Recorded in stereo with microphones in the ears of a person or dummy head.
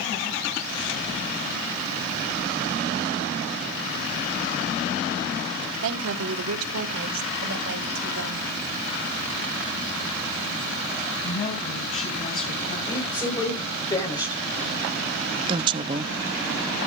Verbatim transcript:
Then cover with a rich ball paste and then bake it to the oven. No, she has her coffee. Simply vanished. Don't trouble.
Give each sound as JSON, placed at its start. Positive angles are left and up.
{"t": 5.8, "sound": "a woman speaking", "side_deg": -70, "distance_m": 1.5}
{"t": 11.2, "sound": "a woman speaking", "side_deg": 35, "distance_m": 8.0}
{"t": 12.9, "sound": "a woman speaking", "side_deg": 15, "distance_m": 4.0}
{"t": 15.5, "sound": "a woman speaking", "side_deg": -30, "distance_m": 0.6}